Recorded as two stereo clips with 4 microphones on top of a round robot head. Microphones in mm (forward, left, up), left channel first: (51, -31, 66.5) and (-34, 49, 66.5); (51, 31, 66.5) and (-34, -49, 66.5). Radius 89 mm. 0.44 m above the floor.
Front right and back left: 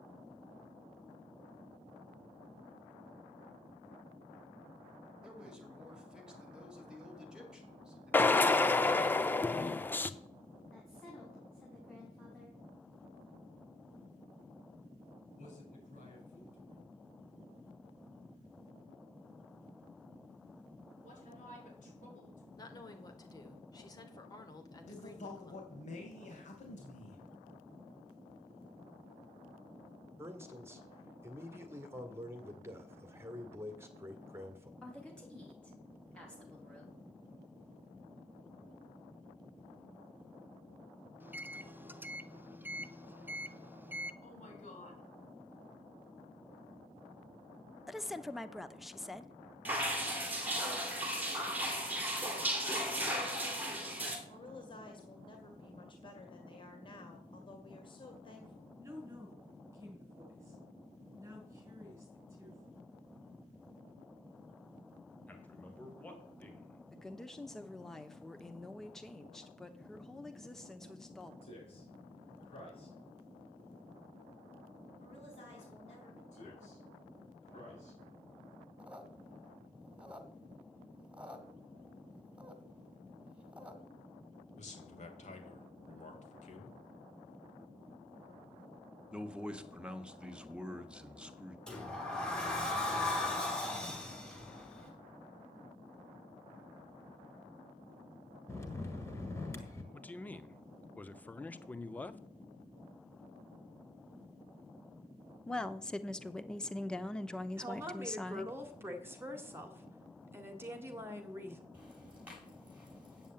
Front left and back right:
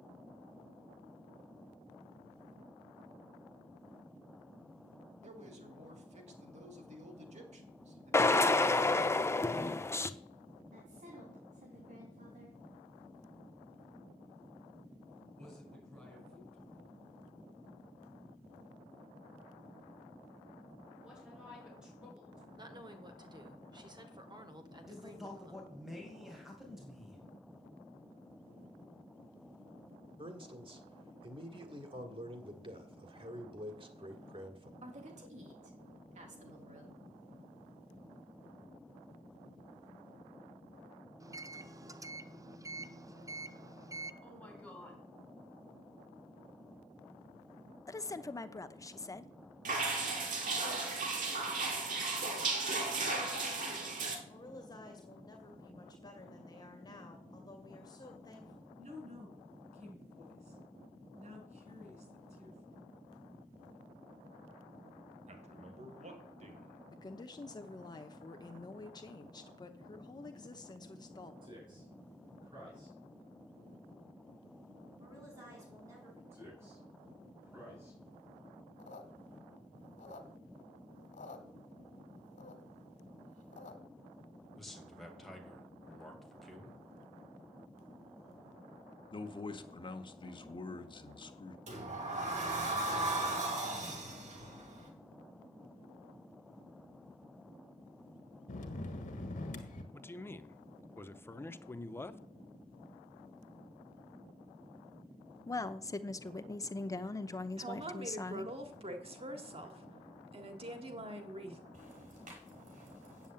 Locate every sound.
5.2 s a man speaking: 140° right, 2.5 m
8.1 s a drill: 10° left, 0.7 m
10.7 s a woman speaking: 125° right, 3.5 m
15.3 s a man speaking: 45° right, 6.5 m
21.0 s a woman speaking: 55° right, 6 m
22.6 s a woman speaking: 95° right, 1.9 m
24.8 s a man speaking: 50° right, 2.5 m
30.2 s a man speaking: 160° right, 1.9 m
34.8 s a woman speaking: 125° right, 3.5 m
41.2 s a microwave: 165° right, 0.7 m
44.2 s a woman speaking: 35° right, 3.5 m
47.9 s a woman speaking: 50° left, 0.8 m
49.6 s dripping: 145° right, 2.5 m
54.3 s a woman speaking: 5° right, 2.5 m
58.8 s a woman speaking: 155° right, 4 m
65.3 s a man speaking: 120° right, 2.0 m
66.9 s a woman speaking: 40° left, 0.9 m
71.4 s a man speaking: 85° right, 6.5 m
75.0 s a woman speaking: 75° right, 6 m
76.3 s a man speaking: 70° right, 7.5 m
78.8 s a squeak: 60° left, 1.7 m
84.6 s a man speaking: 45° right, 2.5 m
89.1 s a man speaking: 60° left, 1.2 m
91.7 s a sliding door: 125° right, 2.5 m
98.5 s a bell: 25° left, 1.5 m
99.9 s a man speaking: 10° left, 0.7 m
105.5 s a woman speaking: 35° left, 0.8 m
107.6 s a woman speaking: 155° right, 1.8 m
111.7 s ticking: 145° right, 5 m